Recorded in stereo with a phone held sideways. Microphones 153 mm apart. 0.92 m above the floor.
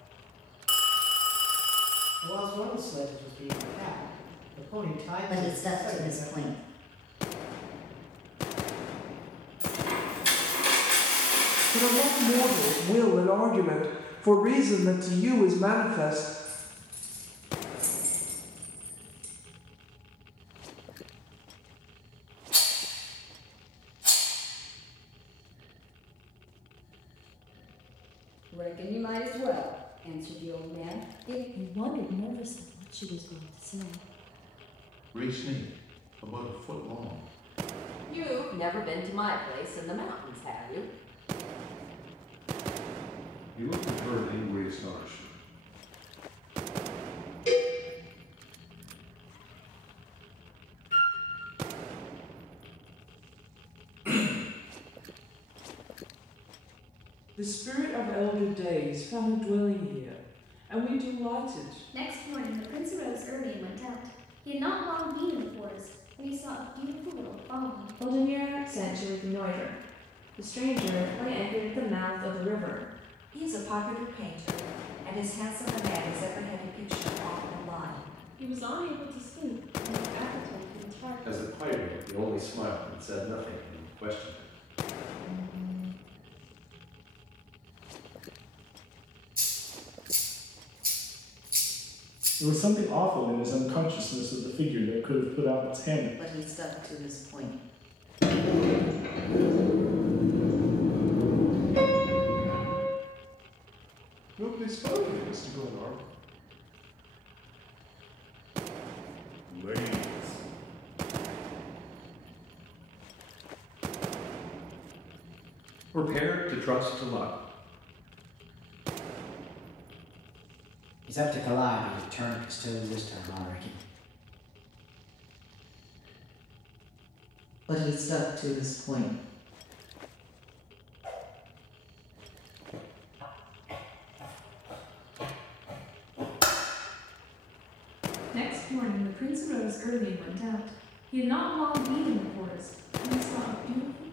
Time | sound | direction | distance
0.7 | a phone ringing | centre (ahead or behind) | 0.5 m
2.2 | a man speaking | 65° right (ahead or behind) | 1.7 m
5.3 | a woman speaking | 5° left (ahead or behind) | 1.3 m
9.6 | a dropped coin | 45° right (ahead or behind) | 1.5 m
11.7 | a woman speaking | centre (ahead or behind) | 0.5 m
16.4 | keys jangling | 75° right (ahead or behind) | 1.4 m
22.5 | a rattle | 30° left (ahead or behind) | 1.7 m
28.5 | a woman speaking | 15° left (ahead or behind) | 0.7 m
31.6 | a woman speaking | 45° left (ahead or behind) | 0.6 m
35.1 | a man speaking | 5° right (ahead or behind) | 0.9 m
38.1 | a woman speaking | 35° left (ahead or behind) | 0.7 m
43.6 | a man speaking | 75° left (ahead or behind) | 1.3 m
47.5 | a cowbell | 50° left (ahead or behind) | 1.3 m
50.9 | a flute | 60° left (ahead or behind) | 0.8 m
54.0 | throat clearing | 10° right (ahead or behind) | 1.2 m
57.4 | a woman speaking | 5° right (ahead or behind) | 0.7 m
61.9 | a woman speaking | 25° right (ahead or behind) | 0.9 m
68.0 | a woman speaking | 5° left (ahead or behind) | 0.9 m
73.3 | a woman speaking | 10° right (ahead or behind) | 1.3 m
78.4 | a woman speaking | 50° right (ahead or behind) | 0.9 m
81.2 | a man speaking | 40° right (ahead or behind) | 1.2 m
85.2 | a phone buzzing | 5° left (ahead or behind) | 1.5 m
89.4 | a dropped coin | 70° right (ahead or behind) | 0.6 m
92.4 | a man speaking | 35° right (ahead or behind) | 1.2 m
96.2 | a woman speaking | 10° left (ahead or behind) | 0.8 m
98.2 | a sliding door | 85° left | 0.7 m
101.8 | a piano | 45° right (ahead or behind) | 0.7 m
104.4 | a man speaking | 25° right (ahead or behind) | 0.7 m
109.5 | a man speaking | 15° right (ahead or behind) | 0.8 m
115.9 | a man speaking | 15° left (ahead or behind) | 0.7 m
121.1 | a man speaking | 70° left (ahead or behind) | 1.8 m
127.7 | a woman speaking | 45° left (ahead or behind) | 0.6 m
131.0 | a whoosh | 15° left (ahead or behind) | 1.6 m
132.7 | footsteps | 20° right (ahead or behind) | 1.0 m
136.4 | typing on a keyboard | 30° left (ahead or behind) | 0.7 m
138.3 | a woman speaking | 15° right (ahead or behind) | 1.1 m